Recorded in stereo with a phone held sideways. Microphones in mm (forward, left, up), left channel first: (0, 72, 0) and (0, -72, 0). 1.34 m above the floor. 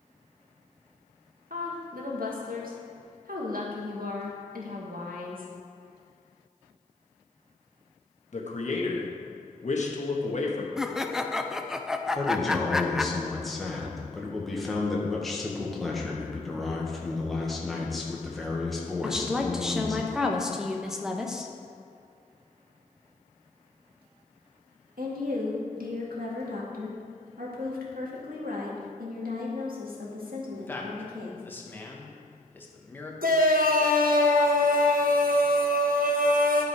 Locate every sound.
1.5 s a woman speaking: 80° right, 1.7 m
8.3 s a man speaking: 55° left (ahead or behind), 1.3 m
10.8 s laughter: 5° right (ahead or behind), 0.5 m
12.1 s a man speaking: centre (ahead or behind), 1.6 m
19.0 s a woman speaking: 5° right (ahead or behind), 1.0 m
25.0 s a woman speaking: 85° right, 1.9 m
30.5 s a man speaking: 15° left (ahead or behind), 1.3 m
33.2 s a shout: 80° right, 1.2 m